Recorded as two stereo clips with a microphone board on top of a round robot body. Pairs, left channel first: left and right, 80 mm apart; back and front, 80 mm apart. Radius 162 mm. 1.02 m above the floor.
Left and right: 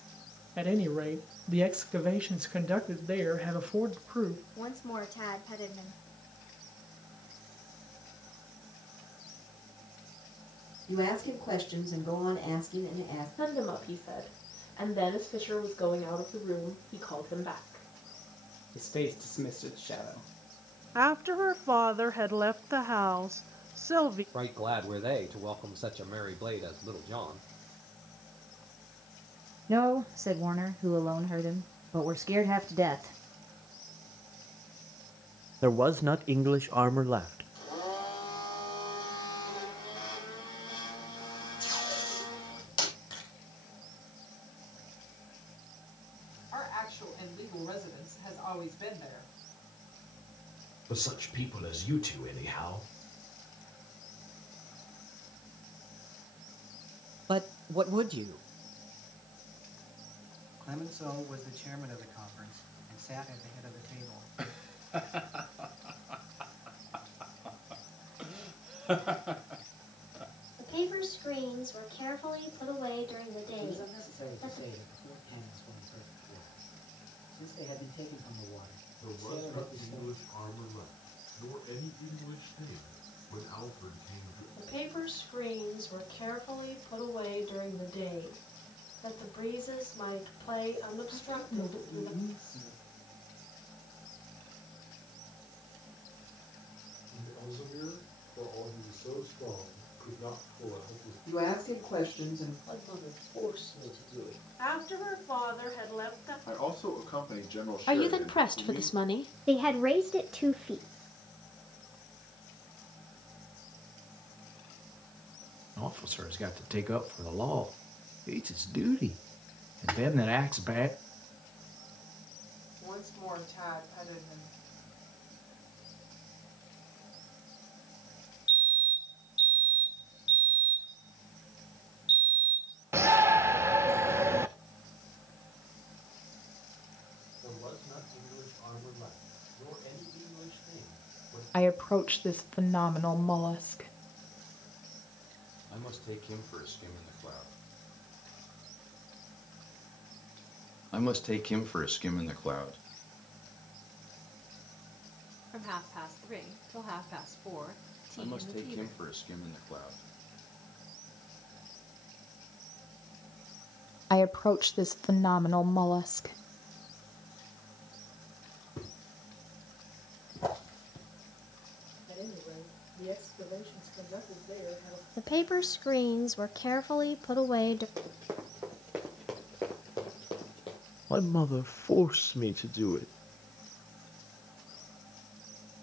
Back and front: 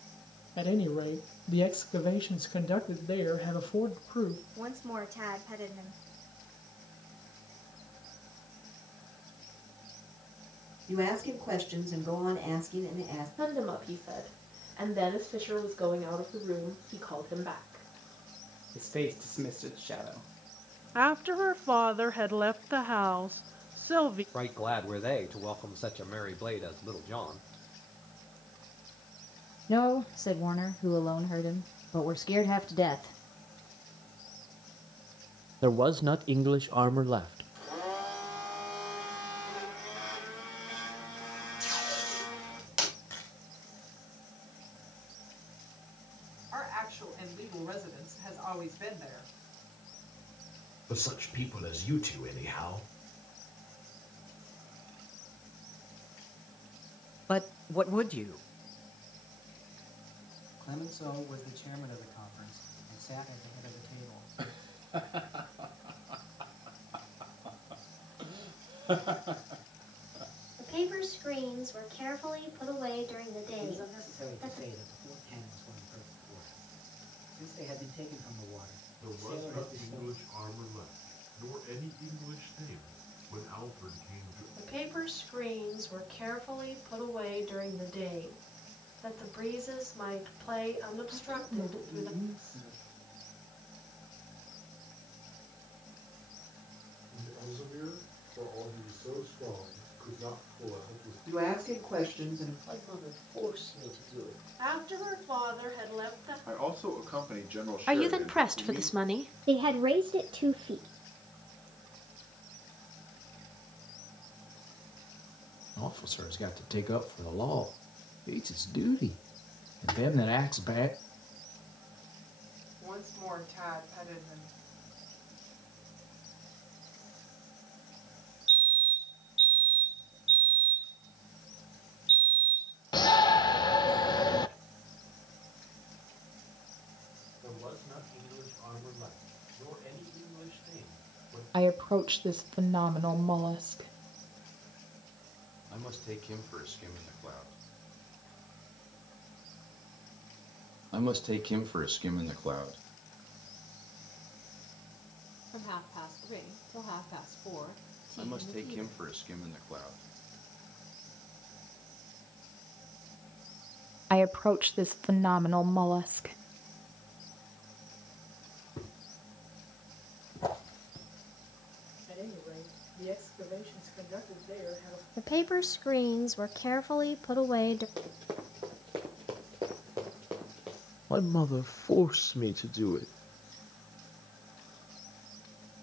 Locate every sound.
0.6 s a woman speaking: 165° right, 1.5 m
4.6 s a woman speaking: 55° left, 2 m
10.9 s a woman speaking: 60° left, 8 m
13.4 s a woman speaking: 65° left, 3 m
18.8 s a man speaking: 75° left, 1.6 m
20.9 s a woman speaking: 55° right, 0.6 m
24.3 s a man speaking: 105° right, 1.0 m
29.7 s a woman speaking: 140° right, 0.7 m
35.6 s a man speaking: 30° right, 0.6 m
37.5 s a blender: 85° left, 9.5 m
41.6 s tape being pulled: 85° left, 6 m
43.1 s a camera shutter: 120° left, 2.5 m
46.5 s a woman speaking: 60° left, 7.5 m
50.9 s a man speaking: 120° left, 4.5 m
57.3 s a man speaking: 105° right, 0.6 m
60.6 s a man speaking: 165° right, 3.5 m
64.4 s laughter: 10° right, 2 m
70.6 s a woman speaking: 80° left, 7.5 m
73.6 s a man speaking: 75° left, 9.5 m
79.0 s a man speaking: 65° left, 9 m
84.6 s a woman speaking: 90° left, 9 m
91.1 s a woman speaking: 65° left, 3 m
97.1 s a man speaking: 70° left, 5.5 m
101.3 s a woman speaking: 75° left, 4 m
102.7 s a man speaking: 95° left, 5 m
104.6 s a woman speaking: 40° left, 3.5 m
106.5 s a man speaking: 70° left, 3 m
107.9 s a woman speaking: 85° left, 1.4 m
109.5 s a woman speaking: 5° right, 1.0 m
115.8 s a man speaking: 160° right, 2 m
119.9 s a splash: 165° right, 3 m
122.8 s a woman speaking: 65° left, 6.5 m
128.5 s a fire alarm: 85° left, 8 m
132.9 s a shout: 150° right, 0.8 m
137.4 s a man speaking: 70° left, 7.5 m
141.5 s a woman speaking: 20° left, 1.3 m
145.7 s a man speaking: 85° left, 5 m
150.9 s a man speaking: 15° left, 1.8 m
155.5 s a woman speaking: straight behind, 2.5 m
158.2 s a man speaking: 80° left, 1.9 m
164.1 s a woman speaking: 70° left, 0.8 m
168.8 s a thud: 135° left, 3 m
172.1 s a woman speaking: 70° left, 9 m
175.2 s a woman speaking: 135° left, 0.6 m
178.0 s running footsteps: 40° right, 2.0 m; by 180.8 s 85° left, 1.5 m
181.1 s a man speaking: 140° left, 0.7 m